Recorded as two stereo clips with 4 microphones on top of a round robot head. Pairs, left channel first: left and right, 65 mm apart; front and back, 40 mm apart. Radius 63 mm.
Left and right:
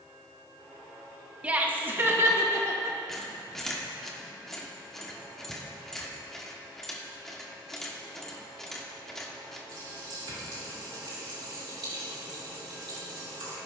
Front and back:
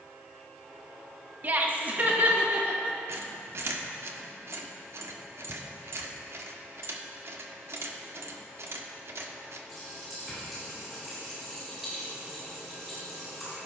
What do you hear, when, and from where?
1.4 s laughter: 155° right, 1.3 m; by 3.0 s 130° right, 2.5 m
3.1 s a squeak: 175° left, 1.1 m
9.7 s a running tap: 90° right, 4 m